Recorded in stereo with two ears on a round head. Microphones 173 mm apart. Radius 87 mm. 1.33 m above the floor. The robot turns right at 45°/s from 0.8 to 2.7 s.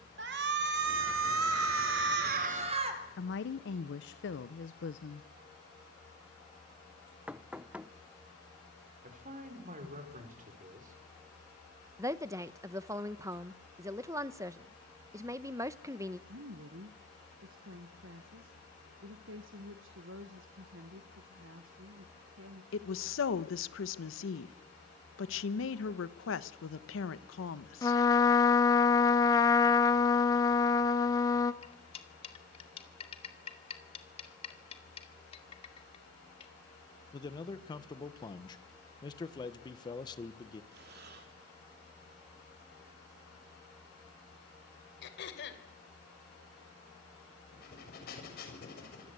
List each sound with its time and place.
0.2 s a shout: 120° right, 4 m; by 3.0 s 35° right, 4 m
3.2 s a woman speaking: 60° left (ahead or behind), 1.0 m
7.3 s knocking: 5° right (ahead or behind), 0.8 m
9.0 s a man speaking: 45° right (ahead or behind), 4.5 m
12.0 s a woman speaking: 15° right (ahead or behind), 0.7 m
16.3 s a woman speaking: 70° right (ahead or behind), 1.4 m
22.7 s a woman speaking: 70° left (ahead or behind), 1.2 m
27.8 s a trumpet: 20° left (ahead or behind), 1.1 m
31.6 s cutlery clinking: 30° left (ahead or behind), 2.5 m
37.1 s a man speaking: 20° left (ahead or behind), 1.3 m
40.7 s breathing: 55° right (ahead or behind), 3 m
45.0 s throat clearing: 60° left (ahead or behind), 2.5 m
47.5 s breathing: 50° left (ahead or behind), 6.5 m